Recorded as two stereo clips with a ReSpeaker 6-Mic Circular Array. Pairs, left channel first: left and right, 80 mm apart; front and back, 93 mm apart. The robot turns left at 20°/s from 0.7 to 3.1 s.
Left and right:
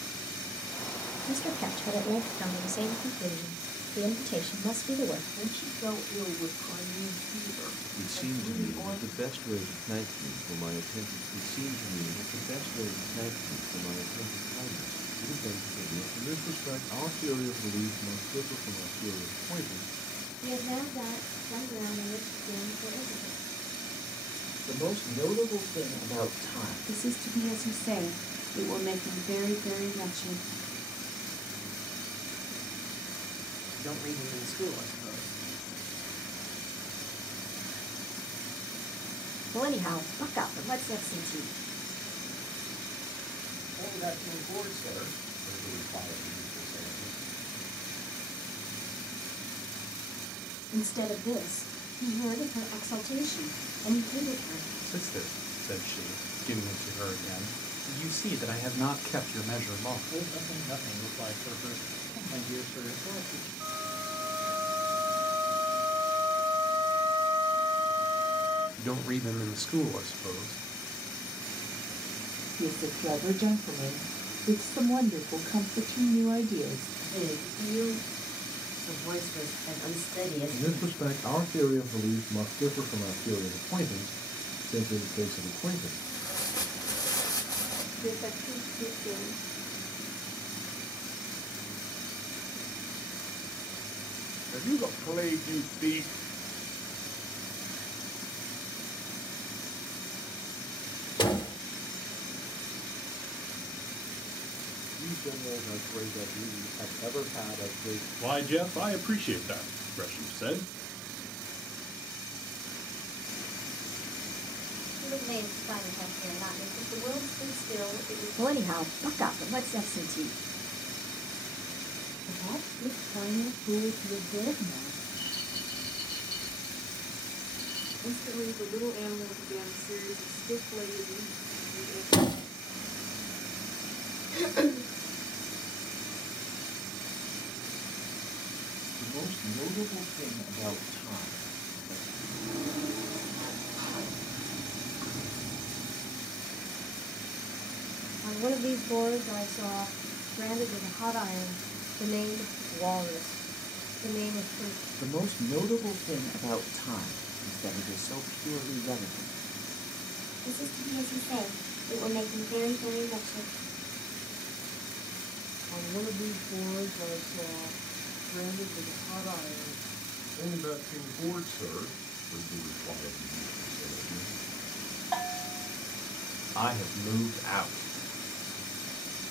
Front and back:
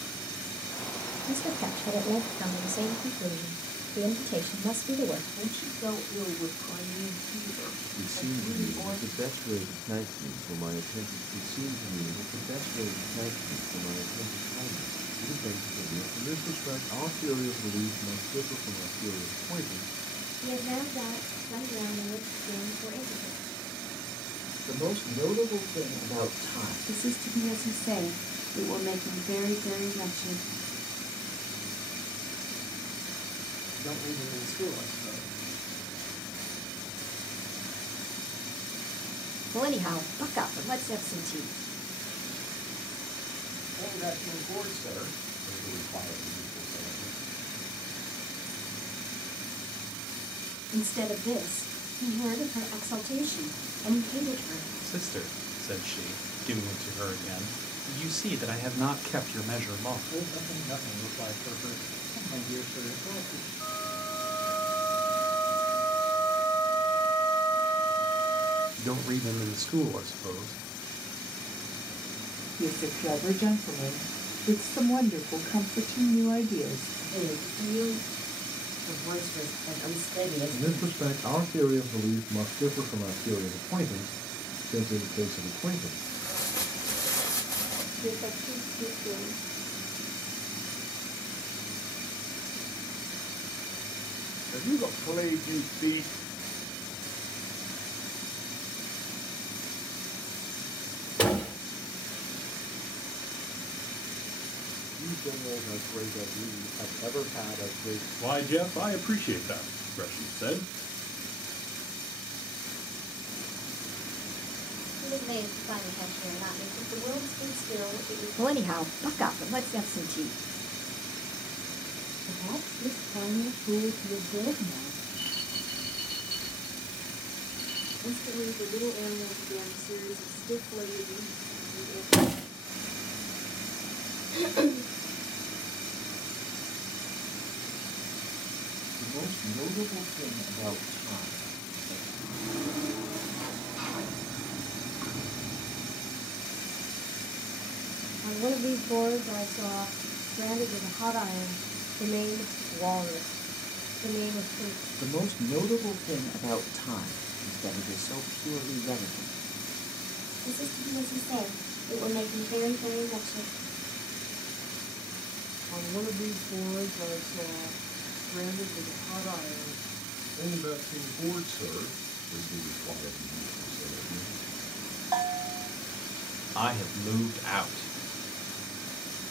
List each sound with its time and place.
1.3 s a woman speaking: 165° right, 0.8 m; by 5.2 s 155° left, 0.8 m
5.3 s a woman speaking: 60° left, 1.7 m
8.0 s a man speaking: straight behind, 0.5 m
11.3 s a man speaking: 165° left, 0.6 m
16.1 s a man speaking: 70° left, 0.5 m
20.4 s a woman speaking: 85° left, 1.3 m
24.7 s a man speaking: 165° left, 1.7 m
26.9 s a woman speaking: 5° left, 0.8 m
33.8 s a man speaking: 5° right, 0.7 m
39.5 s a woman speaking: 105° left, 1.0 m
43.8 s a man speaking: 80° left, 1.8 m
50.7 s a woman speaking: 115° left, 1.2 m
54.8 s a man speaking: 105° left, 0.7 m
60.1 s a man speaking: 20° left, 0.9 m
63.6 s a flute: 55° right, 1.0 m
68.8 s a man speaking: 170° left, 0.6 m
72.6 s a woman speaking: 65° right, 0.6 m
77.0 s a woman speaking: 155° left, 1.6 m
80.5 s a man speaking: 135° left, 0.7 m
86.0 s tearing paper: 50° left, 1.0 m
87.9 s a woman speaking: 145° left, 1.2 m
94.5 s a man speaking: 40° left, 0.7 m
101.2 s a door slam: 75° left, 1.6 m
105.0 s a man speaking: 60° left, 0.7 m
108.2 s a man speaking: 5° left, 0.6 m
115.0 s a woman speaking: 170° right, 1.6 m
116.8 s a woman speaking: 170° left, 1.9 m
118.4 s a woman speaking: 110° right, 0.5 m
122.3 s a woman speaking: 115° left, 0.9 m
125.0 s a rattle: 75° left, 1.9 m
128.0 s a woman speaking: 25° left, 1.3 m
132.1 s a door slam: 90° left, 0.6 m
134.3 s throat clearing: 175° left, 1.3 m
139.0 s a man speaking: 160° left, 1.2 m
142.1 s a sliding door: 105° right, 1.2 m
148.2 s a woman speaking: 170° left, 1.0 m
155.0 s a man speaking: 45° left, 0.6 m
160.4 s a woman speaking: 160° left, 1.6 m
165.7 s a woman speaking: 85° left, 1.0 m
170.4 s a man speaking: 170° left, 1.9 m
175.1 s a bell: 175° right, 0.7 m
176.6 s a man speaking: 85° left, 1.0 m